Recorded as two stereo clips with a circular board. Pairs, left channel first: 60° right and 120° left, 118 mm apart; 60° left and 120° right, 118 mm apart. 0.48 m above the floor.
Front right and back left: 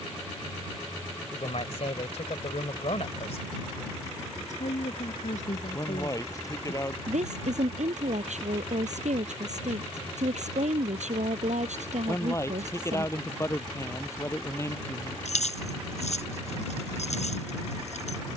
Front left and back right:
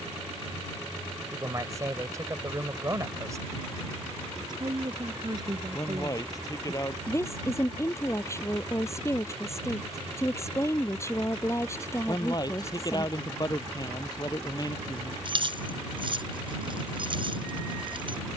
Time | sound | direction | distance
1.3 | a man speaking | 60° right | ?
4.4 | a woman speaking | 65° right | ?
5.7 | a man speaking | straight ahead | ?
7.1 | a woman speaking | 125° left | ?
12.1 | a man speaking | 5° left | ?
15.2 | keys jangling | 75° right | ?